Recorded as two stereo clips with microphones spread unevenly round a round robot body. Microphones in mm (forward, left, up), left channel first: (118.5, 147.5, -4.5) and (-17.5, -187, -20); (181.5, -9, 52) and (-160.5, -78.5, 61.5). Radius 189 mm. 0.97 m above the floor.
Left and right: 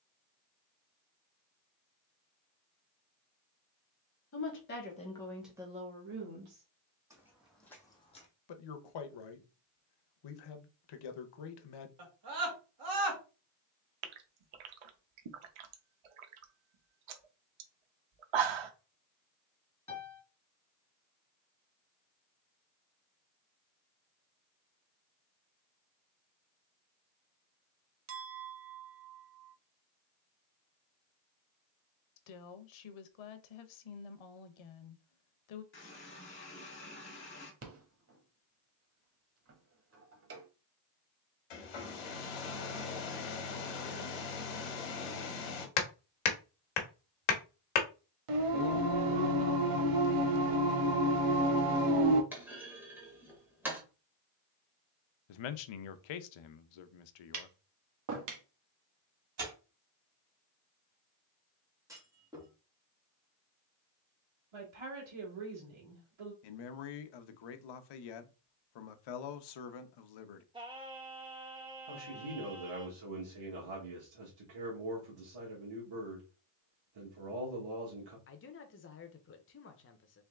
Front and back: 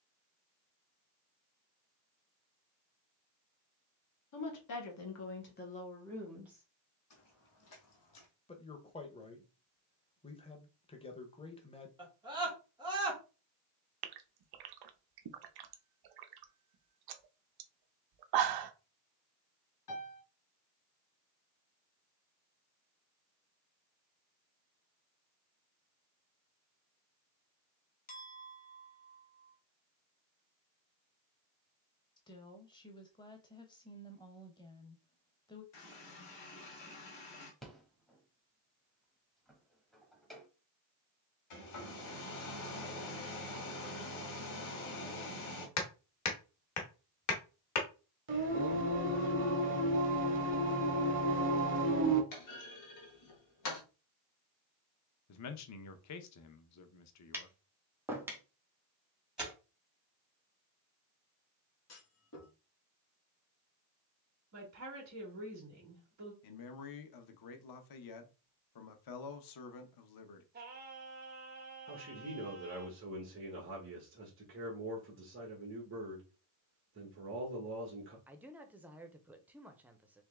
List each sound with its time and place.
4.3 s a woman speaking: 20° left, 1.3 m; by 6.7 s 90° right, 1.2 m
7.1 s footsteps: 30° right, 1.9 m; by 8.3 s straight ahead, 1.6 m
8.5 s a man speaking: 85° left, 0.7 m
12.0 s a scream: 90° right, 2 m
14.0 s a gasp: 140° right, 0.6 m
19.9 s a piano: 5° right, 2 m
28.1 s a clink: 55° right, 0.8 m
32.2 s a woman speaking: 90° left, 0.6 m
35.7 s a running tap: 10° left, 1.6 m
37.6 s a rattle: 80° right, 0.9 m
41.5 s a hair dryer: 55° left, 1.2 m
45.8 s hammering: 60° left, 1.0 m
48.3 s singing: 120° right, 1.1 m
52.3 s a clunk: 25° right, 1.5 m
55.3 s a man speaking: 55° left, 0.6 m
57.3 s tapping: 85° right, 1.2 m
59.4 s tearing paper: 80° right, 2.5 m
61.9 s a clunk: 30° right, 1.8 m
64.5 s a woman speaking: 120° right, 1.5 m
66.4 s a man speaking: 45° left, 0.7 m
70.5 s singing: straight behind, 0.5 m
71.9 s a man speaking: 115° right, 1.3 m
78.3 s a man speaking: 105° left, 0.5 m